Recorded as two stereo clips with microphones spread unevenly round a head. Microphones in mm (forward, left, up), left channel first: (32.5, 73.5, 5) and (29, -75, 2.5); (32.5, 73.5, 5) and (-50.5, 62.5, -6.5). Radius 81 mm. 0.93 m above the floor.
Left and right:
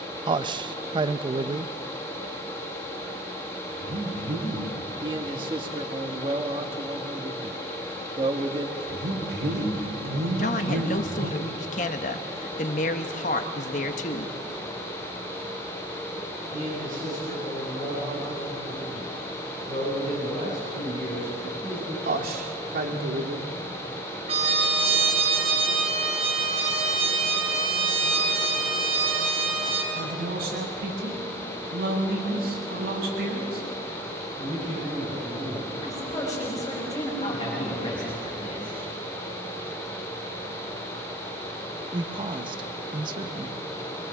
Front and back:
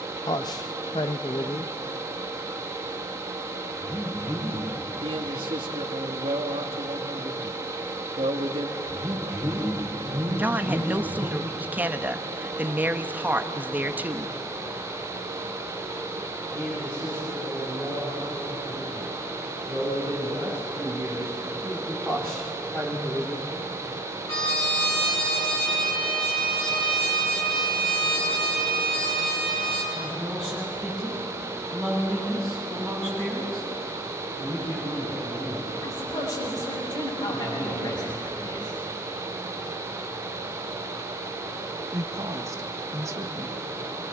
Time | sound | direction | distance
0.3 | a man speaking | 40° right | 0.7 m
3.7 | a man speaking | 75° right | 8 m
5.0 | a man speaking | 150° right | 1.2 m
8.8 | a man speaking | 100° right | 3.5 m
10.4 | a woman speaking | 125° left | 1.2 m
16.5 | a man speaking | 60° right | 8 m
22.1 | a man speaking | 80° right | 2.5 m
24.3 | a trumpet | 45° right | 5 m
29.9 | a woman speaking | 80° right | 8 m
34.4 | a man speaking | 45° right | 9.5 m
35.8 | a woman speaking | 25° left | 6.5 m
37.2 | a man speaking | 35° left | 6 m
41.9 | a woman speaking | 140° right | 1.2 m